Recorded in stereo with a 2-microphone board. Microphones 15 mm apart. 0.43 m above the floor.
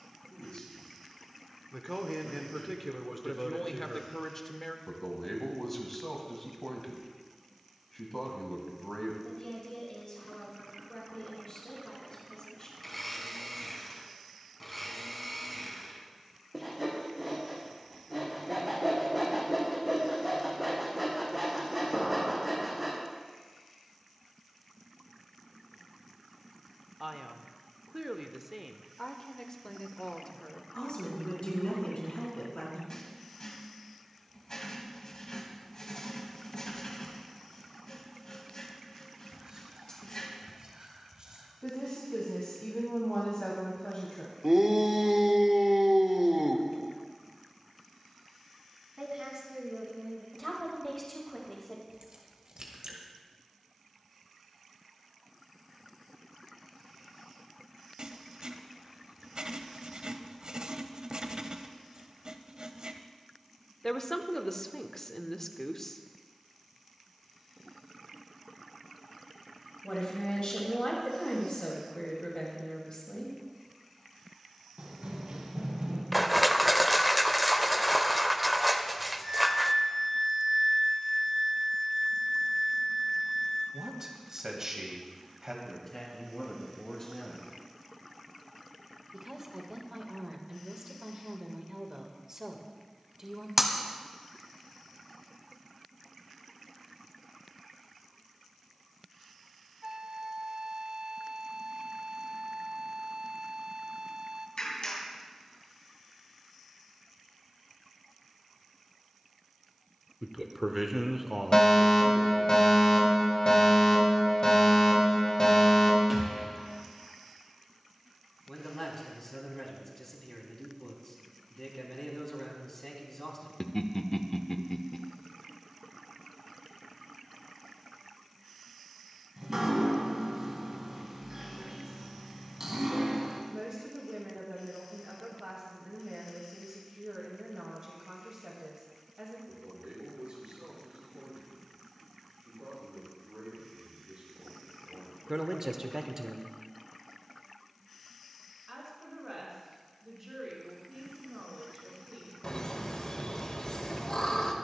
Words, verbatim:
The Kohen in particular was but devoted to her. But if you only have her. the courage to marry... But the label was herself disappointed. She thought he looked brave. But the idea is, however, correctly understood by this position. I am clearly the same. I can explain it all to her. Osmond would do nothing to help it, but... Business is business, even when one is out on a pleasure trip. Ooh. They passed through the living room. The top oven bakes too quickly, he said. There was something of the Sphinx in this goose. What if your man shouldn't like the kind of soda? Queried Rebecca nervously. What? Said she. Had we're attacking one of the floors now. Because I bent my arm and rested my hand on my elbow. So, do you want... We put provisions on. When the last of the southern regiments disappeared in the deep woods, Dick and many of those around him sank exhausted. Most of the women of the middle and upper classes in America seem secure in their knowledge of contraceptives, as in... But the label was herself disappointed. She thought he looked brave in disappointed form. Colonel Winchester beckoned to him. As for the rest, the jury will please acknowledge or please...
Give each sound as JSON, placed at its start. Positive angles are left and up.
{"t": 0.3, "sound": "a man speaking", "side_deg": 70, "distance_m": 5.5}
{"t": 1.7, "sound": "a man speaking", "side_deg": 0, "distance_m": 1.2}
{"t": 3.2, "sound": "a man speaking", "side_deg": 25, "distance_m": 1.0}
{"t": 4.9, "sound": "a man speaking", "side_deg": 15, "distance_m": 2.5}
{"t": 9.2, "sound": "a woman speaking", "side_deg": 45, "distance_m": 5.0}
{"t": 12.8, "sound": "a blender", "side_deg": 5, "distance_m": 2.0}
{"t": 16.5, "sound": "sawing", "side_deg": 0, "distance_m": 4.0}
{"t": 21.9, "sound": "an explosion", "side_deg": -20, "distance_m": 1.7}
{"t": 27.0, "sound": "a man speaking", "side_deg": -15, "distance_m": 0.8}
{"t": 29.0, "sound": "a woman speaking", "side_deg": 40, "distance_m": 1.0}
{"t": 30.7, "sound": "a woman speaking", "side_deg": 80, "distance_m": 4.5}
{"t": 32.9, "sound": "writing", "side_deg": 40, "distance_m": 2.5}
{"t": 39.3, "sound": "whispering", "side_deg": -55, "distance_m": 3.0}
{"t": 41.6, "sound": "a woman speaking", "side_deg": 65, "distance_m": 2.0}
{"t": 44.4, "sound": "a shout", "side_deg": -25, "distance_m": 1.0}
{"t": 49.0, "sound": "a woman speaking", "side_deg": -40, "distance_m": 3.5}
{"t": 50.3, "sound": "a woman speaking", "side_deg": 5, "distance_m": 2.5}
{"t": 51.9, "sound": "a crack", "side_deg": -55, "distance_m": 2.0}
{"t": 58.0, "sound": "writing", "side_deg": -55, "distance_m": 0.7}
{"t": 63.8, "sound": "a woman speaking", "side_deg": 25, "distance_m": 0.8}
{"t": 69.8, "sound": "a woman speaking", "side_deg": 60, "distance_m": 2.5}
{"t": 74.8, "sound": "running footsteps", "side_deg": -80, "distance_m": 5.5}
{"t": 76.1, "sound": "crushing", "side_deg": 0, "distance_m": 0.6}
{"t": 79.2, "sound": "a flute", "side_deg": 10, "distance_m": 4.5}
{"t": 83.7, "sound": "a man speaking", "side_deg": -30, "distance_m": 2.5}
{"t": 85.7, "sound": "a man speaking", "side_deg": 35, "distance_m": 4.0}
{"t": 89.1, "sound": "a woman speaking", "side_deg": -35, "distance_m": 1.8}
{"t": 93.6, "sound": "breaking glass", "side_deg": -20, "distance_m": 1.3}
{"t": 99.8, "sound": "a flute", "side_deg": -50, "distance_m": 0.6}
{"t": 104.6, "sound": "a clap", "side_deg": 60, "distance_m": 3.0}
{"t": 110.2, "sound": "a man speaking", "side_deg": -15, "distance_m": 0.8}
{"t": 111.5, "sound": "a fire alarm", "side_deg": 40, "distance_m": 4.0}
{"t": 116.1, "sound": "a thud", "side_deg": -15, "distance_m": 3.5}
{"t": 118.5, "sound": "a man speaking", "side_deg": 20, "distance_m": 3.5}
{"t": 123.6, "sound": "laughter", "side_deg": 25, "distance_m": 0.8}
{"t": 129.4, "sound": "dripping", "side_deg": -35, "distance_m": 3.0}
{"t": 133.5, "sound": "a woman speaking", "side_deg": -35, "distance_m": 2.5}
{"t": 139.5, "sound": "a man speaking", "side_deg": -75, "distance_m": 7.0}
{"t": 145.3, "sound": "a man speaking", "side_deg": -30, "distance_m": 1.0}
{"t": 148.7, "sound": "a woman speaking", "side_deg": -15, "distance_m": 5.0}
{"t": 152.4, "sound": "laughter", "side_deg": 50, "distance_m": 1.9}